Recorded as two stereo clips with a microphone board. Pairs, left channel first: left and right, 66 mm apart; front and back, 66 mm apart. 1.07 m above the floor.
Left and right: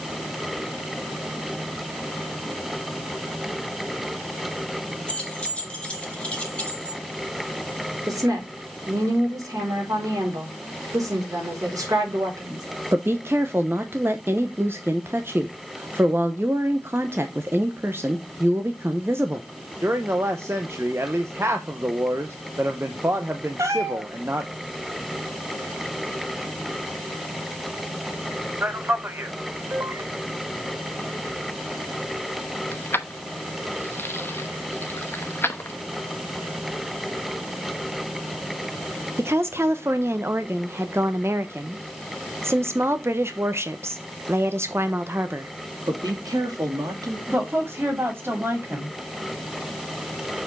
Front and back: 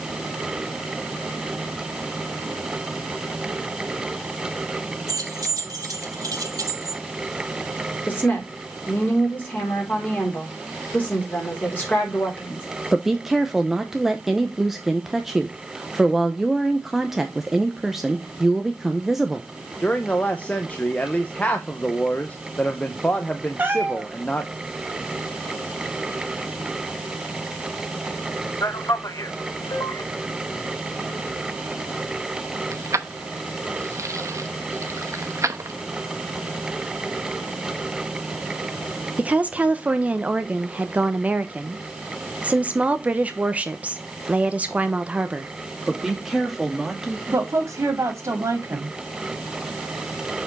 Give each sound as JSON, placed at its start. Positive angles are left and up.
{"t": 5.1, "sound": "keys jangling", "azimuth_deg": 160, "distance_m": 1.8}
{"t": 8.1, "sound": "a woman speaking", "azimuth_deg": -60, "distance_m": 3.5}
{"t": 12.9, "sound": "a woman speaking", "azimuth_deg": -95, "distance_m": 0.7}
{"t": 19.8, "sound": "a man speaking", "azimuth_deg": -60, "distance_m": 0.8}
{"t": 23.6, "sound": "a cat meowing", "azimuth_deg": -120, "distance_m": 2.0}
{"t": 28.6, "sound": "a man speaking", "azimuth_deg": -30, "distance_m": 0.7}
{"t": 32.7, "sound": "keys jangling", "azimuth_deg": 145, "distance_m": 0.8}
{"t": 39.2, "sound": "a woman speaking", "azimuth_deg": -120, "distance_m": 0.9}
{"t": 45.9, "sound": "a woman speaking", "azimuth_deg": -95, "distance_m": 2.5}
{"t": 47.3, "sound": "a woman speaking", "azimuth_deg": -140, "distance_m": 2.0}